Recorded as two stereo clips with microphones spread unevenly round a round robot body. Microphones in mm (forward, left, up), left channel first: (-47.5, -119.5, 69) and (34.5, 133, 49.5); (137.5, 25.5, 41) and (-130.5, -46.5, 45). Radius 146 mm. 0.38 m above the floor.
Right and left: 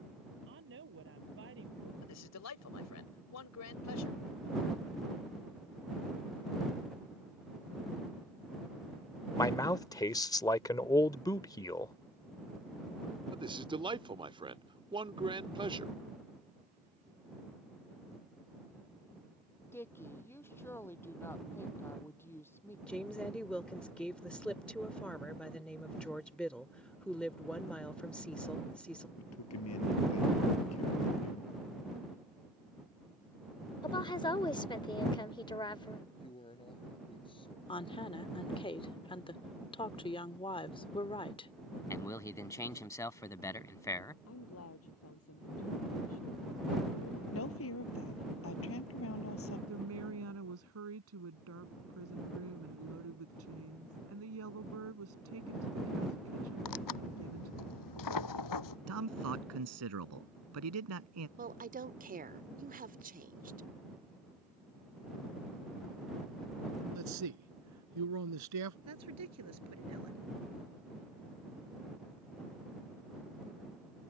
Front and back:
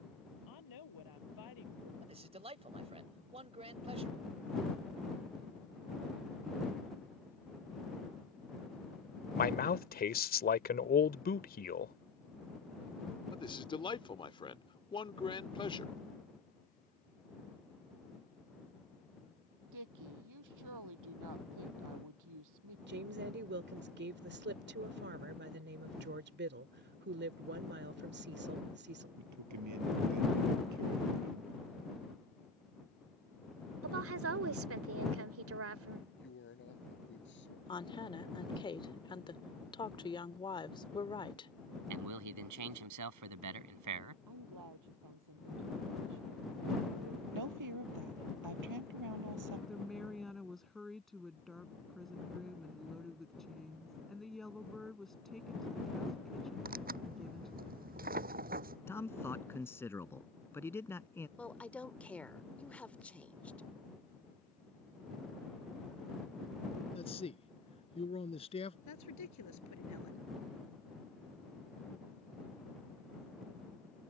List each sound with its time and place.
0.5 s a woman speaking: 25° left
2.0 s a man speaking: 100° right
9.3 s a man speaking: 30° right
13.3 s a man speaking: 55° left
19.7 s a woman speaking: 170° left
22.9 s a woman speaking: 165° left
29.2 s a man speaking: 140° right
33.8 s a woman speaking: straight behind
36.2 s a man speaking: 35° right
37.7 s a woman speaking: 45° right
41.9 s a man speaking: 175° left
44.3 s a woman speaking: 145° right
47.3 s a woman speaking: 150° right
49.7 s a woman speaking: 105° left
56.6 s tearing paper: 105° right
58.9 s a man speaking: 95° left
61.4 s a woman speaking: 95° left
66.9 s a man speaking: 85° left
68.9 s a woman speaking: 45° left